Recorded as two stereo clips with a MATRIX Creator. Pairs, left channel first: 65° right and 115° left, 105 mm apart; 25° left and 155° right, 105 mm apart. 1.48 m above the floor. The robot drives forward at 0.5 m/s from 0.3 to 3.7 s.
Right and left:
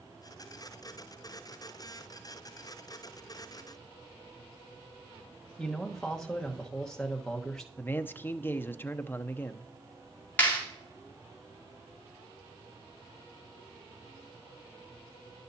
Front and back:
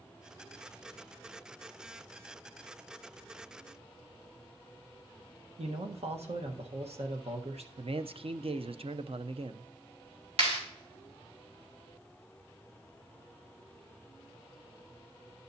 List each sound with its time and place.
5.6 s a man speaking: 150° right, 1.2 m
7.8 s a man speaking: 135° right, 0.6 m
10.4 s a clap: 140° right, 3.5 m